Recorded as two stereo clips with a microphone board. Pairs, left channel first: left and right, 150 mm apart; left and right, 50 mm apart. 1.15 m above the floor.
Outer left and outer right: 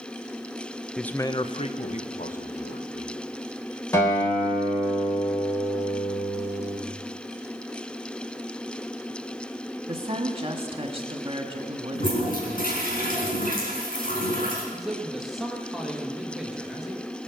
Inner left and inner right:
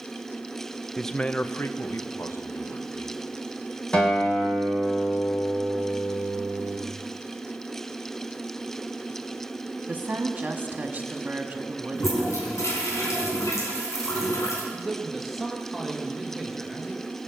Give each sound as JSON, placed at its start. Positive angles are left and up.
{"t": 1.0, "sound": "a man speaking", "side_deg": 0, "distance_m": 0.5}
{"t": 3.9, "sound": "a guitar", "side_deg": 20, "distance_m": 3.0}
{"t": 9.9, "sound": "a woman speaking", "side_deg": -35, "distance_m": 2.0}
{"t": 11.9, "sound": "a toilet flushing", "side_deg": 75, "distance_m": 4.0}
{"t": 14.7, "sound": "a man speaking", "side_deg": 0, "distance_m": 1.7}